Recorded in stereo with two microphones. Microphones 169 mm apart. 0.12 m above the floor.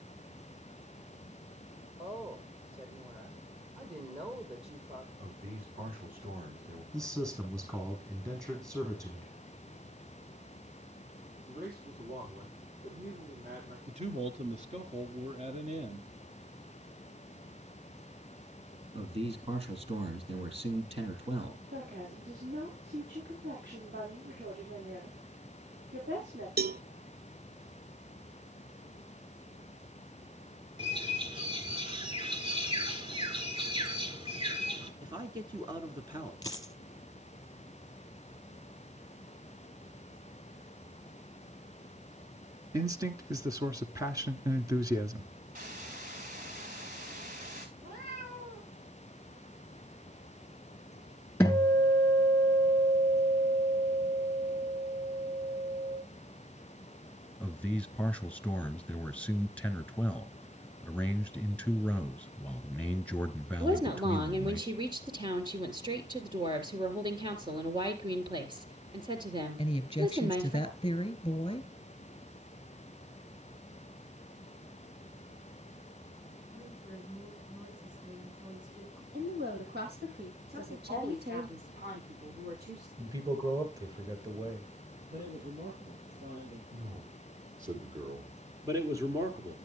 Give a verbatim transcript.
Oh, Technora. I didn't know that you thought of these partial storms. This system was called indentured servitude. The race was a long one, but neither the madman, the tumult, and the scuffle were at an end. Of these partial storms, there were soon ten or twelve. Sarcasm does not suit your complexion, Bunny, retorted Henrietta. Your best method. If I get you out of the palace. Instinct is the source of passion and enthusiasm. Of these partial storms, there were soon ten or twelve, arranged in two rows, while the main Jordan Valley. It was not long, and when she reached the town, she went straight to the dwarves, who were holding council in a wide green place, and said to them, "Any objections to that theory, boy?" In the road across the creek was a chubby toad. When people grow up, they forget the way. But it was remarkable to find them. Oh, said the girl. But it was remarkable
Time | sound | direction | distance
2.0 | a woman speaking | 35° right (ahead or behind) | 4 m
5.2 | a man speaking | 55° right (ahead or behind) | 8.5 m
6.9 | a man speaking | 20° right (ahead or behind) | 4 m
11.5 | a man speaking | 55° right (ahead or behind) | 5 m
13.9 | a man speaking | 40° right (ahead or behind) | 1.9 m
18.9 | a man speaking | 35° right (ahead or behind) | 3 m
21.7 | a woman speaking | 75° right (ahead or behind) | 7.5 m
26.6 | a cowbell | 65° right (ahead or behind) | 0.5 m
30.8 | a bird | 30° right (ahead or behind) | 1.7 m
35.0 | a woman speaking | 25° right (ahead or behind) | 1.3 m
36.4 | a dropped coin | 20° left (ahead or behind) | 1.0 m
42.7 | a man speaking | 20° right (ahead or behind) | 1.1 m
45.5 | a hiss | 55° right (ahead or behind) | 4.5 m
47.8 | a cat meowing | 60° right (ahead or behind) | 7.5 m
51.4 | a guitar | 10° left (ahead or behind) | 1.4 m
57.4 | a man speaking | 10° left (ahead or behind) | 1.3 m
63.6 | a woman speaking | 25° right (ahead or behind) | 2.5 m
69.6 | a woman speaking | 25° left (ahead or behind) | 2 m
76.5 | a woman speaking | 25° right (ahead or behind) | 9.5 m
79.1 | a woman speaking | 65° right (ahead or behind) | 5 m
80.5 | a woman speaking | 65° right (ahead or behind) | 9 m
83.0 | a man speaking | 20° right (ahead or behind) | 3 m
85.1 | a man speaking | 50° right (ahead or behind) | 5 m
86.7 | a man speaking | 45° right (ahead or behind) | 4 m
88.7 | a man speaking | 20° right (ahead or behind) | 2 m